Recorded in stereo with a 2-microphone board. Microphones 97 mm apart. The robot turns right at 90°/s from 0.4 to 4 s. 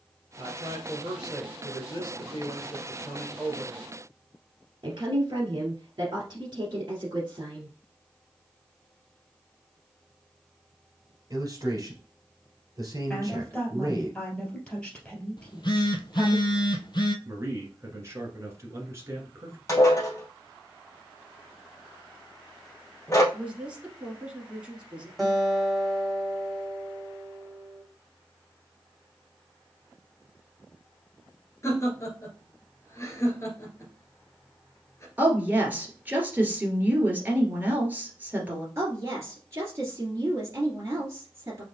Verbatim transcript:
Uh, turn to verse six. To resist the feelings which are coming over him. And coming from him, that ought to be taken as a good sign. Illustration. The same and check, Ray. I never touched penny teeth. Marie had been sharp enough to understand perfectly. Was this the purpose of Richard's visit? Oh, yes, just as soon you as anyone else, said the... Oh, yes, just as soon you as anyone else, said the...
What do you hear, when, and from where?
0.4 s a man speaking: 85° right, 2 m; by 3.9 s 130° right, 2 m
4.8 s a woman speaking: 45° right (ahead or behind), 1.7 m
11.3 s a man speaking: 40° right (ahead or behind), 3 m
13.1 s a woman speaking: 10° left (ahead or behind), 3 m
15.4 s a phone buzzing: 50° left (ahead or behind), 0.8 m
17.2 s a man speaking: 30° right (ahead or behind), 1.6 m
19.7 s dishes clattering: 30° left (ahead or behind), 2.0 m
23.3 s a woman speaking: 10° right (ahead or behind), 2.0 m
25.2 s a guitar: centre (ahead or behind), 2 m
31.6 s laughter: 30° left (ahead or behind), 2 m
35.2 s a woman speaking: 20° right (ahead or behind), 2.0 m
38.8 s a woman speaking: 30° right (ahead or behind), 2.5 m